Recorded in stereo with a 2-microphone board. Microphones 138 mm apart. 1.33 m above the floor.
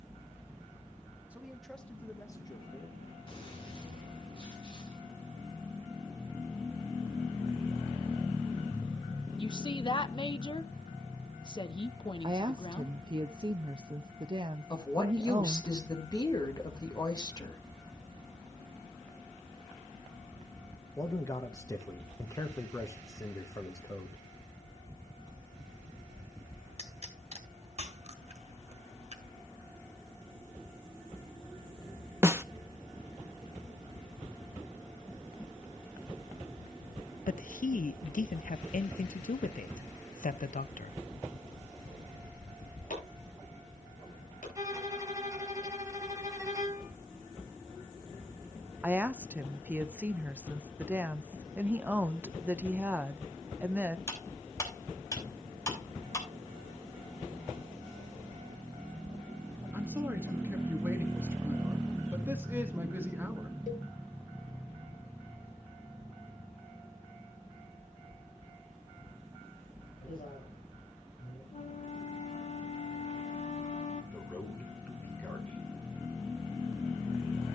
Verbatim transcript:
So we entrusted to the messenger of Lord. You see that, Major? Said he, pointing I to the ground. I asked him if he had seen her since the dance. Of what use is the beard of the oyster? Logan got up stiffly and carefully brushed the cinders from his coat. But he didn't have anything to do with it, said the doctor. I asked him if he had seen her since the dance, and he owned that he had, and that... I'm sorry to have kept you waiting, Mister Renard, but this is my busy hour.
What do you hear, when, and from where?
1.3 s a man speaking: 10° right (ahead or behind), 1.4 m; by 3.2 s 45° left (ahead or behind), 1.8 m
3.3 s a gunshot: 40° left (ahead or behind), 5.5 m
9.4 s a woman speaking: 35° left (ahead or behind), 0.8 m
12.2 s a woman speaking: 35° right (ahead or behind), 0.5 m
14.7 s a woman speaking: 30° left (ahead or behind), 2.5 m
21.0 s a man speaking: 25° left (ahead or behind), 1.0 m
26.8 s a pop: 50° right (ahead or behind), 1.7 m
32.2 s a snare drum: 15° right (ahead or behind), 0.6 m
37.3 s a man speaking: 70° left (ahead or behind), 0.5 m
42.9 s chopping: 70° left (ahead or behind), 9 m
44.5 s a violin: 25° right (ahead or behind), 2.5 m
48.8 s a woman speaking: 10° right (ahead or behind), 0.6 m
54.1 s cutlery clinking: 20° left (ahead or behind), 3 m
59.7 s a man speaking: 15° right (ahead or behind), 1.4 m
63.7 s a cowbell: 65° left (ahead or behind), 1.9 m
70.0 s a man speaking: 85° left, 6.5 m
71.5 s a flute: 55° left (ahead or behind), 1.5 m
74.1 s a man speaking: 10° left (ahead or behind), 3.5 m